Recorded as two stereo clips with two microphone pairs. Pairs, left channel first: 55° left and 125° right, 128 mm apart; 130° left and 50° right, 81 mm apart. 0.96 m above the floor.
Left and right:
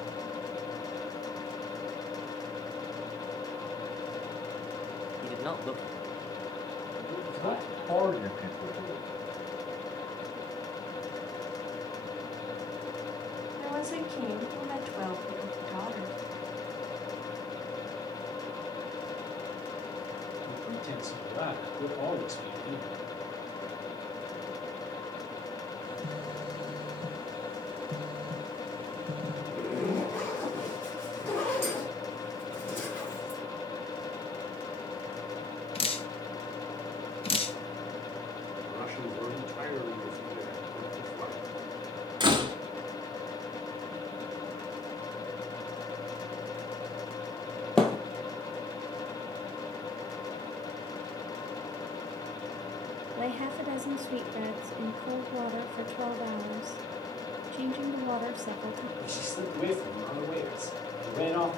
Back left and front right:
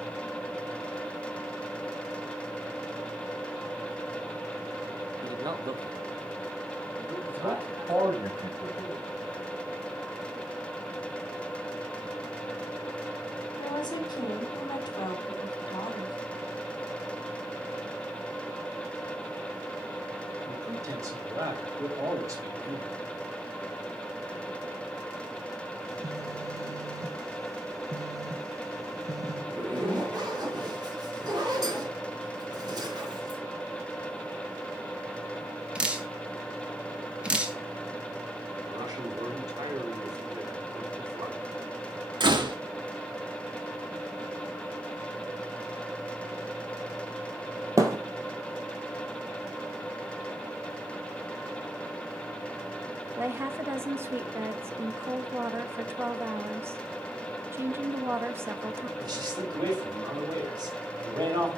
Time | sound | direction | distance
5.2 | a man speaking | 65° right | 0.7 m
7.4 | a man speaking | 20° right | 4 m
13.6 | a woman speaking | 155° left | 2 m
20.5 | a man speaking | 5° right | 2.5 m
25.8 | a phone buzzing | 85° right | 0.8 m
29.5 | a zipper | 15° right | 4 m
35.8 | dripping | 25° left | 1.2 m
38.7 | a man speaking | 10° right | 3 m
42.2 | a door slam | 70° right | 1.3 m
47.8 | a thud | 25° right | 1.3 m
53.2 | a woman speaking | 110° right | 0.8 m
59.0 | a man speaking | 15° right | 4 m